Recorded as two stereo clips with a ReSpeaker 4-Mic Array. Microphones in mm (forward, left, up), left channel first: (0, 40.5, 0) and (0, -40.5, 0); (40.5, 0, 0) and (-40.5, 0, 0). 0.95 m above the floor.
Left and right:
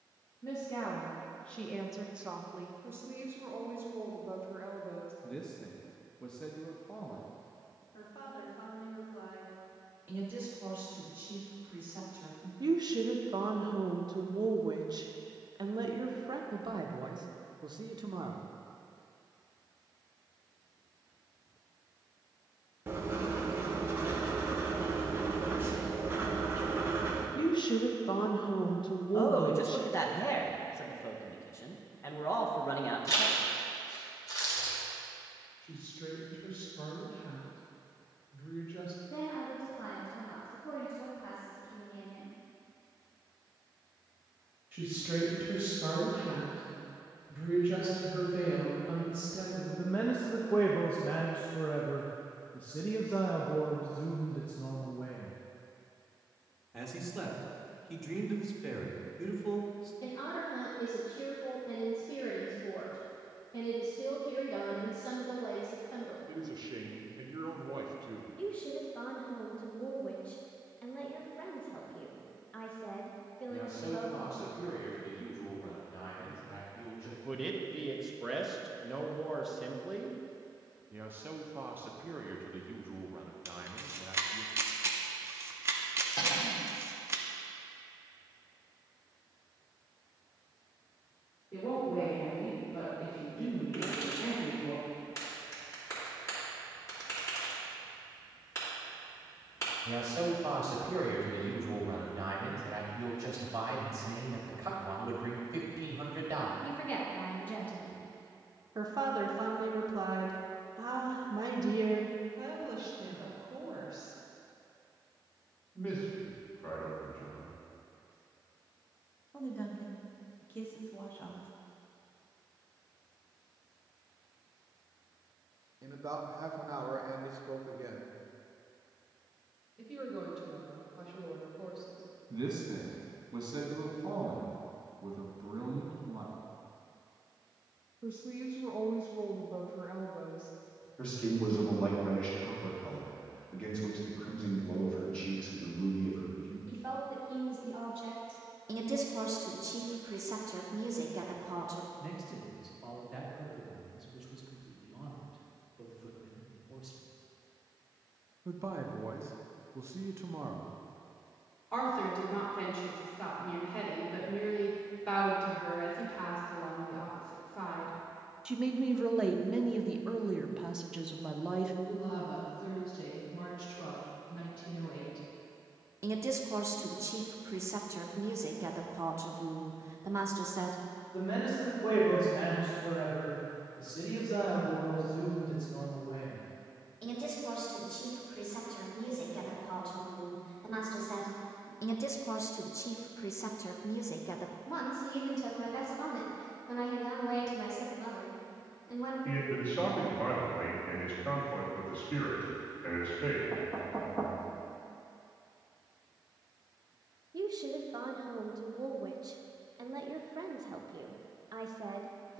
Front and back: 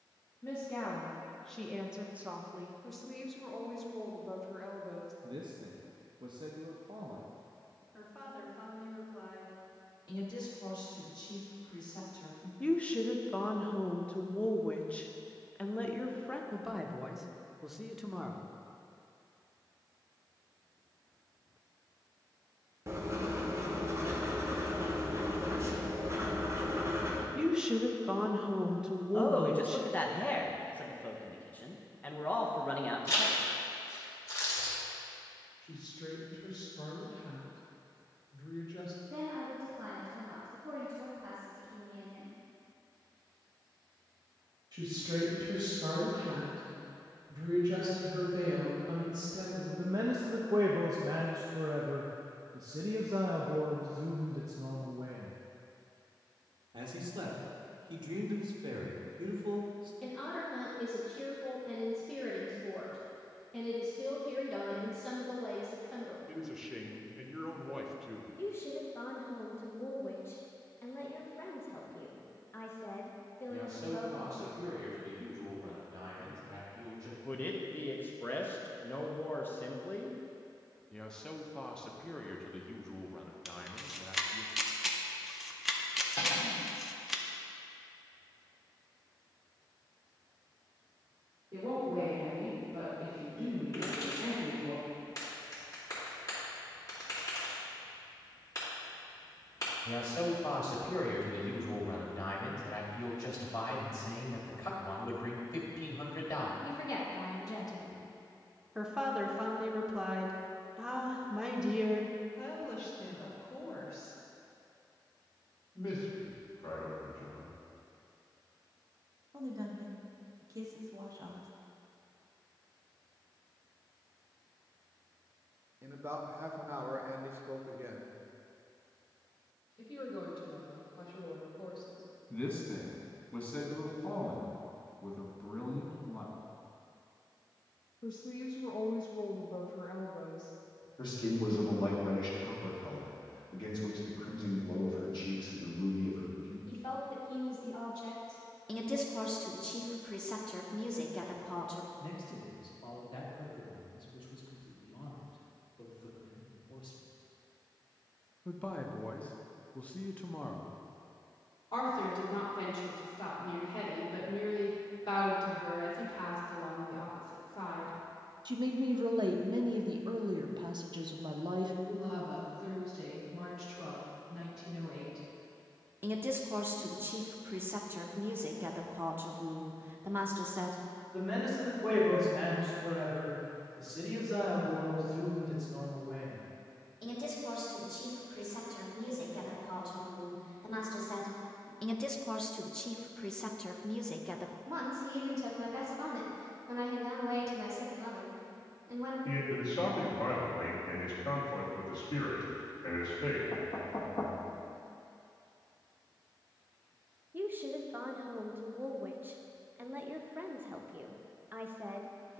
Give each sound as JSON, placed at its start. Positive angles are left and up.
{"t": 0.4, "sound": "a woman speaking", "azimuth_deg": 50, "distance_m": 0.9}
{"t": 2.8, "sound": "a woman speaking", "azimuth_deg": -85, "distance_m": 0.8}
{"t": 5.2, "sound": "a man speaking", "azimuth_deg": 170, "distance_m": 0.5}
{"t": 7.9, "sound": "a woman speaking", "azimuth_deg": 80, "distance_m": 1.6}
{"t": 10.1, "sound": "a woman speaking", "azimuth_deg": -25, "distance_m": 1.6}
{"t": 12.6, "sound": "a woman speaking", "azimuth_deg": -75, "distance_m": 0.6}
{"t": 16.5, "sound": "a man speaking", "azimuth_deg": -95, "distance_m": 0.6}
{"t": 22.9, "sound": "writing", "azimuth_deg": -140, "distance_m": 0.8}
{"t": 27.4, "sound": "a woman speaking", "azimuth_deg": 100, "distance_m": 0.6}
{"t": 29.1, "sound": "a man speaking", "azimuth_deg": 60, "distance_m": 0.7}
{"t": 33.1, "sound": "a zipper", "azimuth_deg": 45, "distance_m": 1.5}
{"t": 35.6, "sound": "a woman speaking", "azimuth_deg": 30, "distance_m": 2.0}
{"t": 39.1, "sound": "a woman speaking", "azimuth_deg": 135, "distance_m": 1.2}
{"t": 44.7, "sound": "a woman speaking", "azimuth_deg": -175, "distance_m": 1.3}
{"t": 49.8, "sound": "a man speaking", "azimuth_deg": 155, "distance_m": 0.5}
{"t": 56.7, "sound": "a man speaking", "azimuth_deg": 180, "distance_m": 1.0}
{"t": 60.0, "sound": "a woman speaking", "azimuth_deg": 85, "distance_m": 0.9}
{"t": 66.3, "sound": "a man speaking", "azimuth_deg": -95, "distance_m": 0.7}
{"t": 68.4, "sound": "a woman speaking", "azimuth_deg": 30, "distance_m": 0.9}
{"t": 73.5, "sound": "a man speaking", "azimuth_deg": 135, "distance_m": 1.9}
{"t": 77.2, "sound": "a man speaking", "azimuth_deg": -5, "distance_m": 0.7}
{"t": 80.9, "sound": "a man speaking", "azimuth_deg": -70, "distance_m": 0.7}
{"t": 83.5, "sound": "a camera shutter", "azimuth_deg": -95, "distance_m": 0.6}
{"t": 86.2, "sound": "cutlery clinking", "azimuth_deg": 50, "distance_m": 1.3}
{"t": 91.5, "sound": "a woman speaking", "azimuth_deg": 145, "distance_m": 2.5}
{"t": 93.7, "sound": "tapping", "azimuth_deg": 40, "distance_m": 2.5}
{"t": 99.8, "sound": "a man speaking", "azimuth_deg": -40, "distance_m": 1.7}
{"t": 106.6, "sound": "a woman speaking", "azimuth_deg": 30, "distance_m": 1.2}
{"t": 108.8, "sound": "a woman speaking", "azimuth_deg": -100, "distance_m": 0.7}
{"t": 112.4, "sound": "a woman speaking", "azimuth_deg": -50, "distance_m": 1.3}
{"t": 115.8, "sound": "a man speaking", "azimuth_deg": 20, "distance_m": 2.0}
{"t": 119.3, "sound": "a woman speaking", "azimuth_deg": 150, "distance_m": 1.0}
{"t": 125.8, "sound": "a man speaking", "azimuth_deg": -125, "distance_m": 0.7}
{"t": 129.8, "sound": "a woman speaking", "azimuth_deg": -5, "distance_m": 1.7}
{"t": 132.3, "sound": "a man speaking", "azimuth_deg": -65, "distance_m": 1.3}
{"t": 138.0, "sound": "a woman speaking", "azimuth_deg": -25, "distance_m": 0.6}
{"t": 141.0, "sound": "a man speaking", "azimuth_deg": 15, "distance_m": 1.7}
{"t": 146.7, "sound": "a woman speaking", "azimuth_deg": -25, "distance_m": 1.7}
{"t": 148.7, "sound": "a woman speaking", "azimuth_deg": -75, "distance_m": 0.7}
{"t": 152.0, "sound": "a man speaking", "azimuth_deg": -5, "distance_m": 1.5}
{"t": 158.4, "sound": "a man speaking", "azimuth_deg": -65, "distance_m": 0.6}
{"t": 161.7, "sound": "a woman speaking", "azimuth_deg": 15, "distance_m": 1.9}
{"t": 168.4, "sound": "a woman speaking", "azimuth_deg": -170, "distance_m": 0.6}
{"t": 171.8, "sound": "a woman speaking", "azimuth_deg": 100, "distance_m": 1.9}
{"t": 176.0, "sound": "a woman speaking", "azimuth_deg": -130, "distance_m": 0.6}
{"t": 181.1, "sound": "a man speaking", "azimuth_deg": 90, "distance_m": 2.5}
{"t": 187.0, "sound": "a woman speaking", "azimuth_deg": 15, "distance_m": 2.0}
{"t": 191.8, "sound": "a woman speaking", "azimuth_deg": 75, "distance_m": 0.6}
{"t": 194.7, "sound": "a woman speaking", "azimuth_deg": 130, "distance_m": 1.7}
{"t": 199.2, "sound": "a man speaking", "azimuth_deg": 20, "distance_m": 1.8}
{"t": 203.5, "sound": "knocking", "azimuth_deg": -10, "distance_m": 1.3}
{"t": 207.3, "sound": "a woman speaking", "azimuth_deg": -120, "distance_m": 0.6}